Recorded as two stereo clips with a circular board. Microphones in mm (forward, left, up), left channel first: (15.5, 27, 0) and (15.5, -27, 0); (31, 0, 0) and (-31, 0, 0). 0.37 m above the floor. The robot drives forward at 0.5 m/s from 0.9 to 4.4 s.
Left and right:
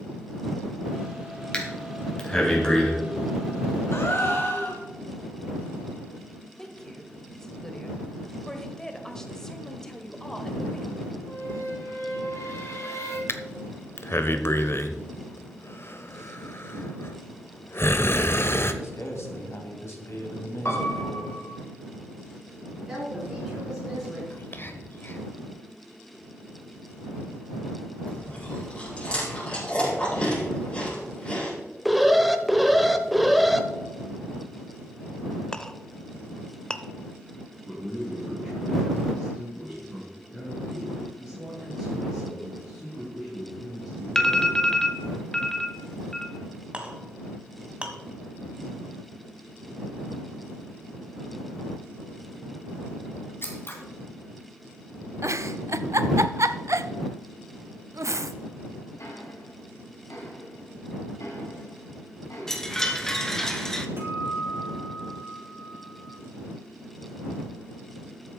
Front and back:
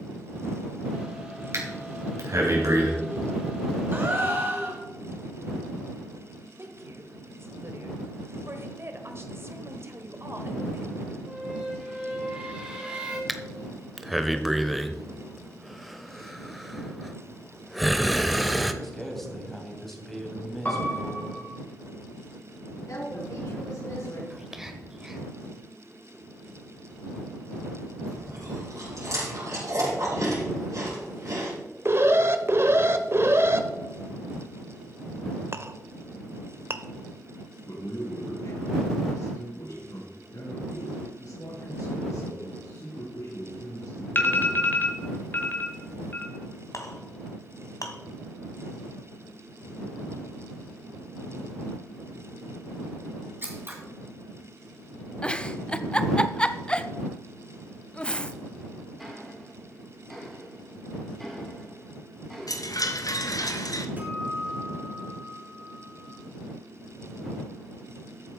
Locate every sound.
1.5 s breathing: 160° left, 2.5 m; by 2.9 s 165° left, 3 m
3.9 s a gasp: 125° left, 2.5 m; by 4.8 s 130° left, 2.5 m
6.6 s a woman speaking: 165° left, 1.3 m
11.3 s a squeak: 105° left, 3.5 m
13.3 s breathing: 90° left, 0.7 m
18.8 s a man speaking: 85° left, 2.5 m
20.6 s a piano: 60° left, 2.5 m
22.7 s a woman speaking: 5° right, 5 m
24.3 s whispering: 100° left, 1.4 m
28.1 s chewing: 160° left, 5.5 m
31.9 s an alarm: straight behind, 0.8 m
35.5 s a clink: 160° left, 0.7 m
37.7 s a man speaking: 5° right, 5 m
44.1 s an alarm: 20° left, 1.2 m
46.7 s a clink: 20° right, 1.6 m
53.4 s scissors: 130° left, 2.5 m
55.2 s a giggle: 75° right, 0.5 m
59.0 s ticking: 85° left, 3 m
62.5 s a chime: 10° left, 1.1 m
64.0 s a guitar: 125° right, 5.5 m